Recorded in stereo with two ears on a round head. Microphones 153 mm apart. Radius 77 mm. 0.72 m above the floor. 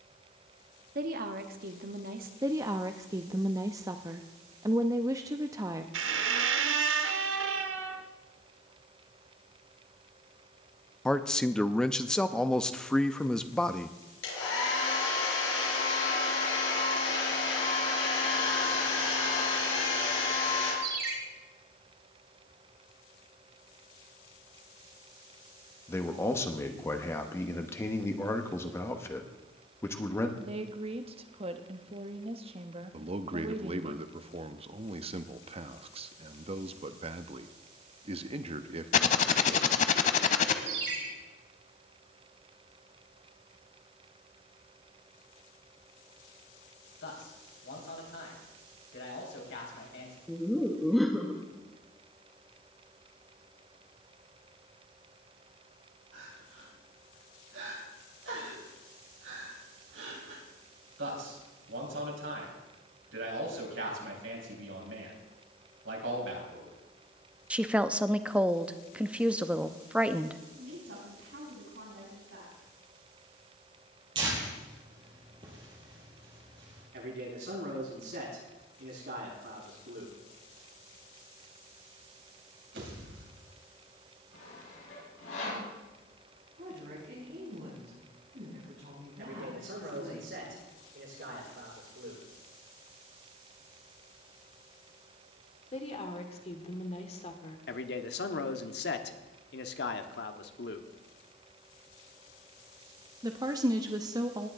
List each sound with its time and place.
0.9 s a woman speaking: 55° right (ahead or behind), 1.2 m
2.4 s a woman speaking: 20° right (ahead or behind), 0.5 m
5.9 s a squeak: 85° right, 0.9 m
11.1 s a man speaking: 5° left (ahead or behind), 0.5 m
14.2 s a hair dryer: 85° left, 5 m
20.8 s a ringtone: 75° right (ahead or behind), 3.5 m
25.9 s a man speaking: 15° left (ahead or behind), 1.0 m
30.4 s a woman speaking: 35° right (ahead or behind), 0.9 m
32.9 s a man speaking: 35° right (ahead or behind), 0.7 m
38.9 s typing on a keyboard: 45° left (ahead or behind), 0.8 m
40.7 s a ringtone: 75° right (ahead or behind), 3.5 m
47.0 s a man speaking: 80° left, 5 m
50.3 s laughter: centre (ahead or behind), 0.9 m
56.1 s crying: 75° right (ahead or behind), 5.5 m
61.0 s a man speaking: 80° right, 5 m
67.5 s a woman speaking: 5° right (ahead or behind), 0.6 m
70.5 s a woman speaking: 80° right, 7.5 m
74.2 s tearing paper: 30° right (ahead or behind), 4.5 m
76.9 s a man speaking: 65° right (ahead or behind), 7.5 m
82.7 s a pop: 65° right (ahead or behind), 3.5 m
84.3 s sawing: 80° left, 8 m
86.6 s a woman speaking: 50° right (ahead or behind), 6.5 m
89.2 s a man speaking: 80° right, 8.5 m
95.7 s a woman speaking: 40° left (ahead or behind), 1.8 m
97.7 s a man speaking: 70° left (ahead or behind), 1.2 m
103.2 s a woman speaking: 20° right (ahead or behind), 0.8 m